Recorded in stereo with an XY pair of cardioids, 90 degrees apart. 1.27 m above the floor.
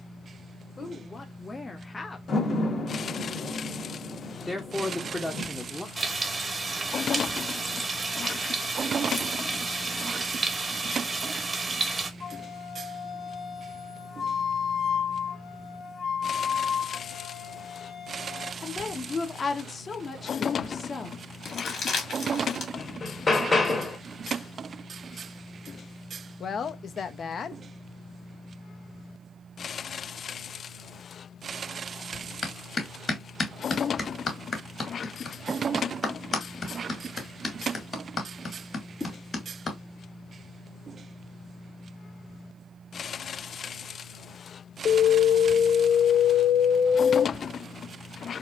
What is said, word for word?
Who, what, where, how? Therefore, the production of life. And then you have added so much to yourself. Well, is that bad?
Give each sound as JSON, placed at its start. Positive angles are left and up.
{"t": 0.8, "sound": "a woman speaking", "azimuth_deg": 30, "distance_m": 1.1}
{"t": 2.3, "sound": "a door slam", "azimuth_deg": 45, "distance_m": 1.2}
{"t": 4.5, "sound": "a man speaking", "azimuth_deg": 20, "distance_m": 0.8}
{"t": 6.0, "sound": "frying", "azimuth_deg": -35, "distance_m": 0.8}
{"t": 12.2, "sound": "a flute", "azimuth_deg": 45, "distance_m": 2.0}
{"t": 18.6, "sound": "a woman speaking", "azimuth_deg": 40, "distance_m": 0.9}
{"t": 21.4, "sound": "crumpling", "azimuth_deg": 65, "distance_m": 1.9}
{"t": 22.8, "sound": "hammering", "azimuth_deg": 30, "distance_m": 1.2}
{"t": 26.4, "sound": "a woman speaking", "azimuth_deg": 55, "distance_m": 0.7}
{"t": 32.4, "sound": "a clap", "azimuth_deg": 40, "distance_m": 2.0}
{"t": 39.0, "sound": "a whoosh", "azimuth_deg": 20, "distance_m": 0.6}
{"t": 44.9, "sound": "an alarm", "azimuth_deg": 65, "distance_m": 1.4}